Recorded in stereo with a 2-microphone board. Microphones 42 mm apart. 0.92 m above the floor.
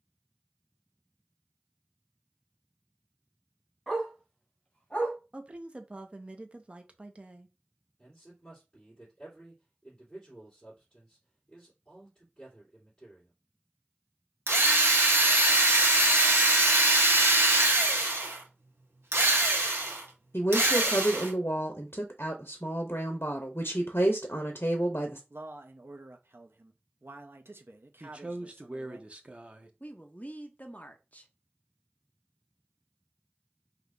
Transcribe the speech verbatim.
Openings above emitted the light by day. Hence it must be that every individual substance is altogether immaterial. He went to a cupboard in the wall and took out a small brown bottle, which he placed on a table by the... Law and order upheld him, while I anticipated... He chose to wear a disguise. We will lead the march.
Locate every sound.
3.9 s a dog barking: 10° left (ahead or behind), 2 m; by 5.2 s 30° left (ahead or behind), 1.6 m
5.3 s a woman speaking: 25° right (ahead or behind), 0.7 m
8.0 s a man speaking: 20° left (ahead or behind), 3 m
14.5 s a drill: 75° right (ahead or behind), 1.2 m
20.3 s a woman speaking: 70° left (ahead or behind), 0.6 m
25.3 s a man speaking: 60° right (ahead or behind), 0.7 m
28.0 s a man speaking: 30° right (ahead or behind), 0.7 m
29.8 s a woman speaking: 40° left (ahead or behind), 0.5 m